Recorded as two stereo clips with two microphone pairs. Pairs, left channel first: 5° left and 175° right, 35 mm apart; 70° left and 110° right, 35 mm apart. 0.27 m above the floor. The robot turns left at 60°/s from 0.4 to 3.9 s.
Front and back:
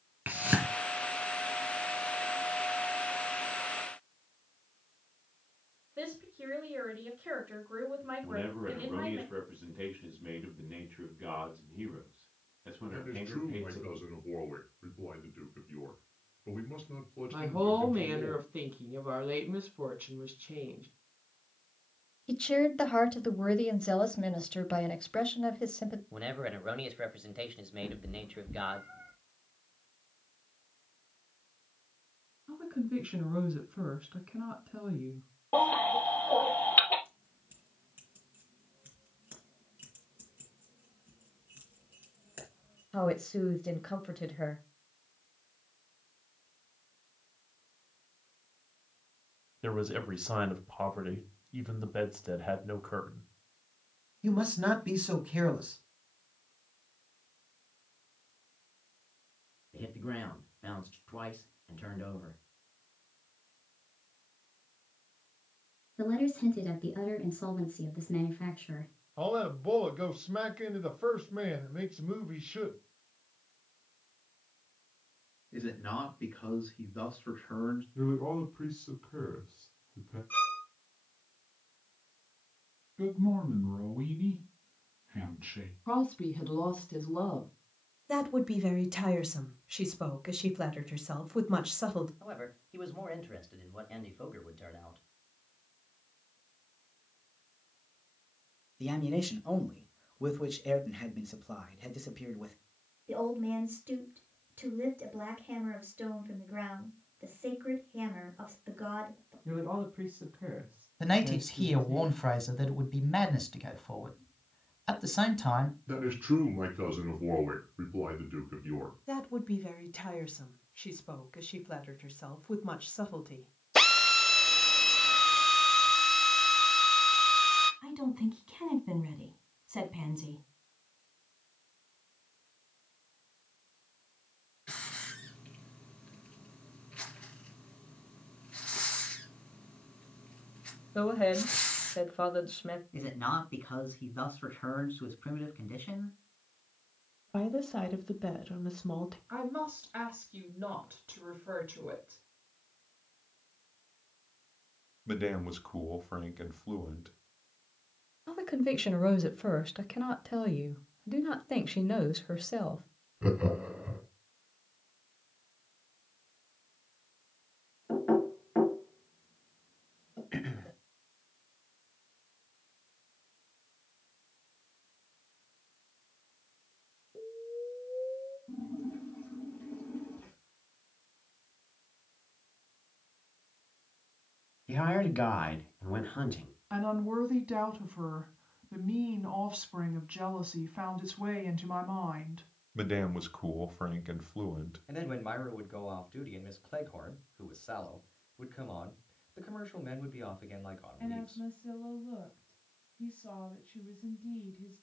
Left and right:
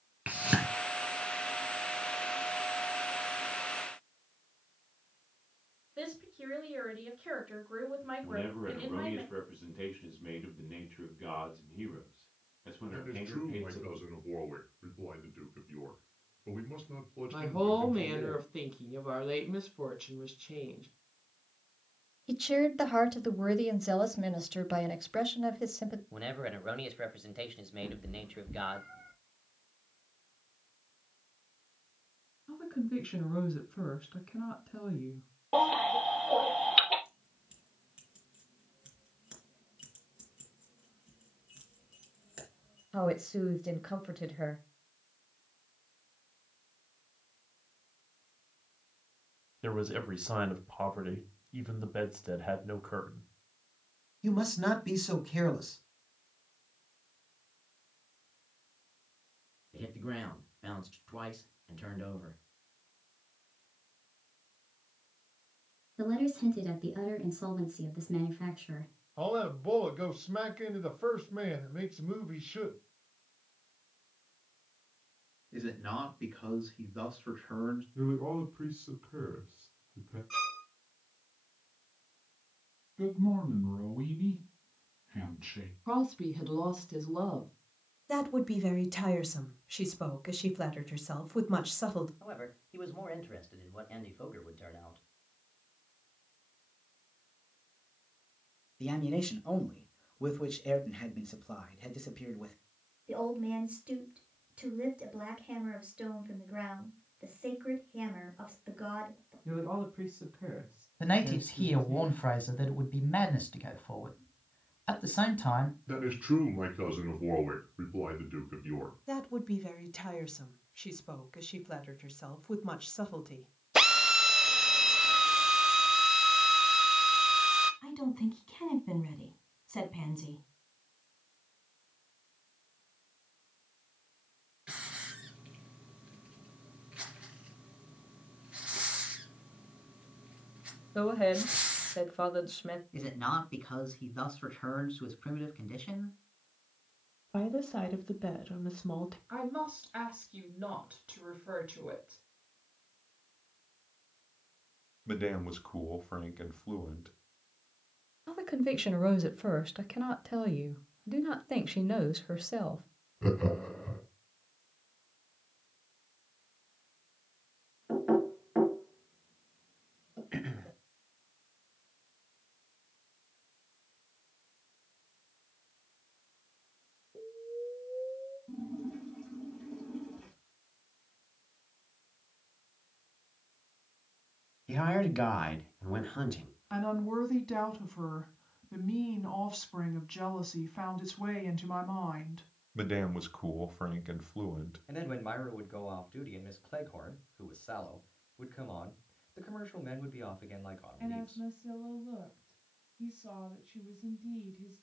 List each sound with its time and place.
0.3 s a whoosh: 150° right, 4 m; by 0.7 s 165° right, 4 m
6.0 s a woman speaking: 170° right, 4 m
8.2 s a man speaking: 170° right, 2.5 m
12.9 s a man speaking: 45° right, 4 m
17.3 s a woman speaking: straight behind, 2 m
22.3 s a woman speaking: 30° right, 1.0 m
26.1 s a man speaking: 160° right, 1.1 m
27.8 s a cat meowing: 170° left, 3 m
32.5 s a woman speaking: 135° left, 2.5 m
35.5 s a baby crying: 15° right, 4 m
37.0 s keys jangling: 170° right, 3 m
42.9 s a woman speaking: 50° right, 0.9 m
49.6 s a man speaking: 140° right, 1.2 m
54.2 s a man speaking: 165° left, 1.8 m
59.7 s a man speaking: 15° right, 3 m
66.0 s a woman speaking: 40° right, 3.5 m
69.2 s a man speaking: 160° right, 1.0 m
75.5 s a man speaking: 35° right, 4 m
78.0 s a man speaking: 75° right, 3 m
80.3 s a violin: 15° right, 3.5 m
83.0 s a man speaking: 170° right, 2.5 m
85.9 s a woman speaking: 35° right, 2.5 m
88.1 s a woman speaking: 165° left, 1.2 m
92.2 s a man speaking: 105° left, 1.4 m
98.8 s a man speaking: 115° left, 1.2 m
103.1 s a woman speaking: 165° right, 4 m
109.5 s a man speaking: 155° right, 2 m
111.0 s a man speaking: 90° left, 1.4 m
115.9 s a man speaking: 155° right, 3.5 m
119.1 s a woman speaking: 20° left, 1.2 m
123.8 s a drill: 65° right, 0.8 m
127.8 s a woman speaking: 135° left, 2.5 m
134.7 s a hiss: 45° right, 3 m
140.9 s a woman speaking: 5° right, 1.2 m
142.9 s a man speaking: 10° left, 2.5 m
147.3 s a woman speaking: 70° left, 0.9 m
149.3 s a woman speaking: 155° right, 4 m
155.1 s a man speaking: 105° left, 1.2 m
158.3 s a woman speaking: 55° right, 0.9 m
163.2 s laughter: 150° left, 2 m
167.9 s knocking: 35° right, 3.5 m
170.3 s throat clearing: 75° right, 0.7 m
177.2 s an explosion: 45° right, 2.5 m
178.5 s a splash: 10° right, 4.5 m
184.7 s a man speaking: 5° left, 1.7 m
186.7 s a woman speaking: 155° left, 1.8 m
192.8 s a man speaking: 150° right, 1.0 m
194.9 s a man speaking: 55° left, 1.3 m
201.0 s a woman speaking: 35° right, 5 m